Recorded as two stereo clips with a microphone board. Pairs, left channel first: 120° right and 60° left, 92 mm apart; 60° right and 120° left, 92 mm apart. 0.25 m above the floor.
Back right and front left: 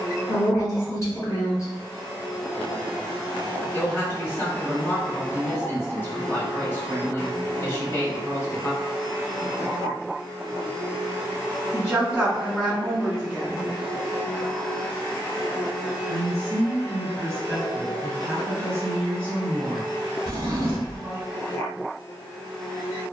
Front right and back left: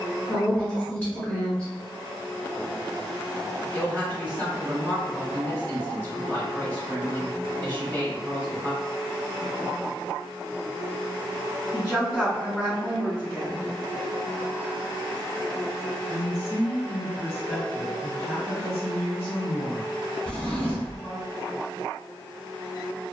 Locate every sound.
0.3 s a woman speaking: 125° right, 1.5 m
3.7 s a woman speaking: 95° right, 1.0 m
11.7 s a woman speaking: 5° left, 1.7 m
16.1 s a woman speaking: straight ahead, 1.9 m
20.3 s a drawer: 15° left, 0.8 m